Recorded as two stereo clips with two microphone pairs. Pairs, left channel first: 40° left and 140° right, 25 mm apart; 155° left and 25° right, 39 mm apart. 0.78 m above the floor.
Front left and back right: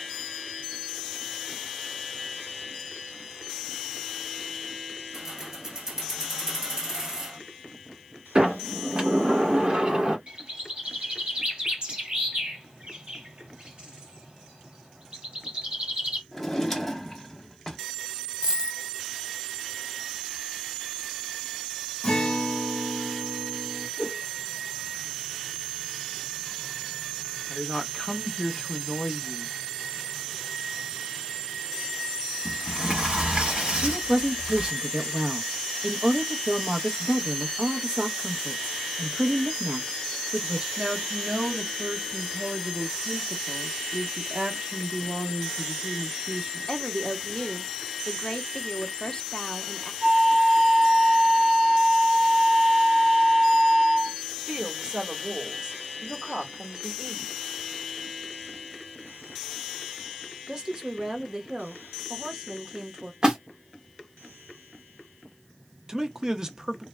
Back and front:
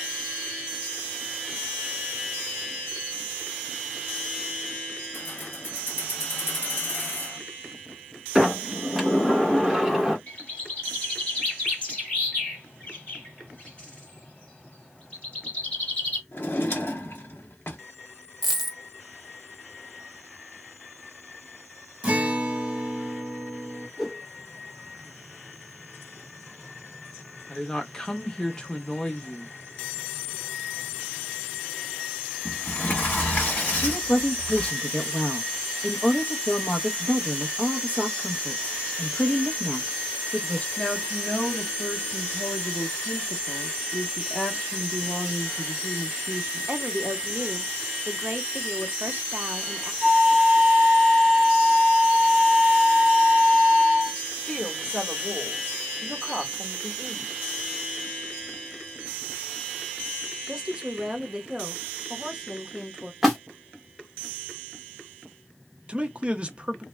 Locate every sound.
5.1 s keys jangling: 155° left, 1.0 m
8.3 s a sliding door: 120° right, 1.1 m
10.3 s a bird: 160° right, 1.5 m
16.3 s a drawer: 125° left, 0.9 m
18.4 s a dropped coin: 115° right, 0.6 m
22.0 s a guitar: 10° left, 1.0 m
24.0 s a whoosh: 35° left, 1.0 m
27.5 s a woman speaking: 90° left, 0.7 m
32.5 s a sliding door: 170° left, 1.4 m
33.8 s a woman speaking: 170° right, 0.7 m
40.8 s a woman speaking: 165° right, 1.0 m
46.7 s a woman speaking: 10° right, 0.5 m
50.0 s a flute: 150° right, 0.8 m
54.5 s a woman speaking: 175° right, 1.4 m
60.5 s a woman speaking: 100° right, 0.8 m
63.2 s a splash: 120° right, 1.1 m
65.9 s a man speaking: 85° right, 0.5 m